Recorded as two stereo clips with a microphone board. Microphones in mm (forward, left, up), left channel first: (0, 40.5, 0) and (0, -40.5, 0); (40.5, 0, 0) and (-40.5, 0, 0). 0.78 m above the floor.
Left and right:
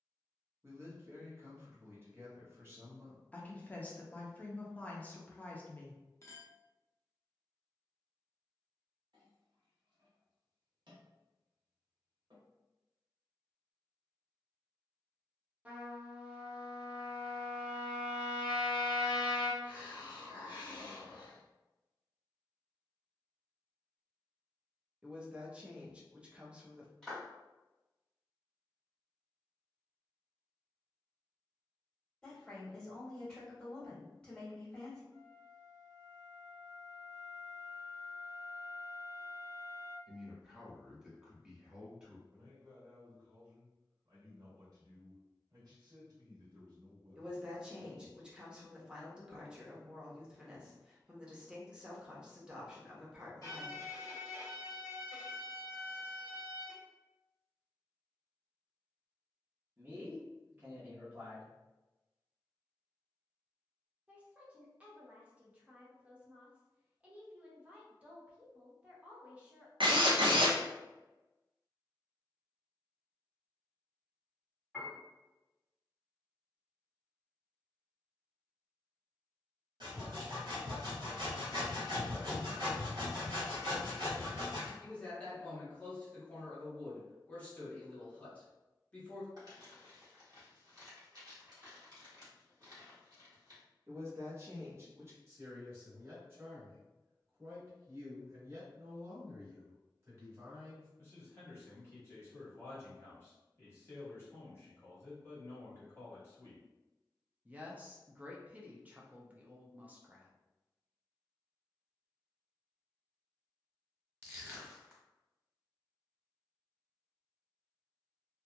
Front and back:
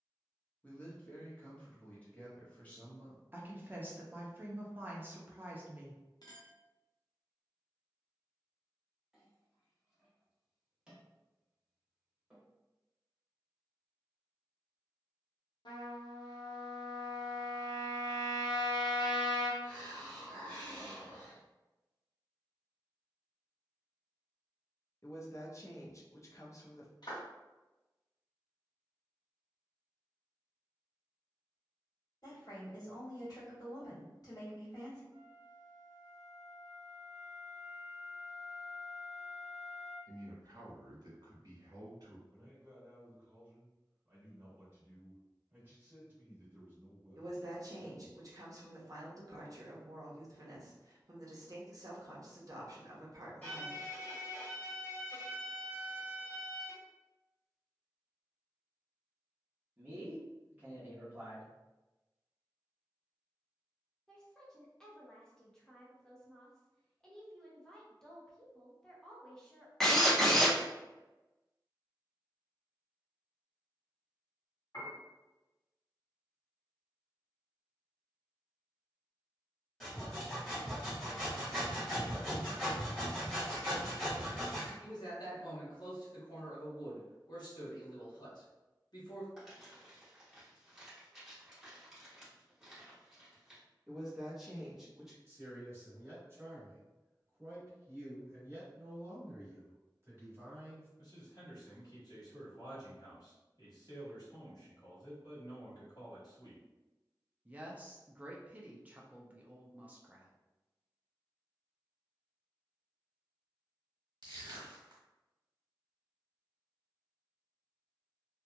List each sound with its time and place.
0.6 s a man speaking: 60° right, 1.0 m
3.3 s a woman speaking: 145° left, 0.6 m
6.2 s a clink: 35° left, 0.6 m
9.1 s a clink: 100° right, 0.9 m
15.7 s a trumpet: 20° right, 0.8 m
19.6 s a hiss: 70° left, 1.1 m
25.0 s a woman speaking: 20° right, 0.5 m
27.0 s a clap: 5° left, 1.5 m
32.2 s a woman speaking: 15° left, 1.5 m
35.1 s a flute: 130° right, 0.9 m
40.1 s a man speaking: 170° right, 1.3 m
42.3 s a man speaking: 120° right, 1.1 m
47.1 s a woman speaking: 165° right, 0.8 m
53.4 s a violin: 60° left, 1.4 m
59.8 s a man speaking: 135° right, 1.1 m
64.1 s a woman speaking: 65° right, 0.7 m
69.8 s a drill: 85° right, 0.5 m
74.7 s a piano: 20° left, 1.7 m
79.8 s sawing: 90° right, 1.4 m
84.8 s a man speaking: 20° left, 1.2 m
89.4 s crumpling: 90° right, 1.4 m
93.9 s a woman speaking: 100° right, 0.9 m
95.3 s a man speaking: 135° right, 1.5 m
101.0 s a man speaking: 30° left, 1.4 m
107.5 s a woman speaking: 135° right, 0.5 m
114.2 s crushing: 155° right, 1.2 m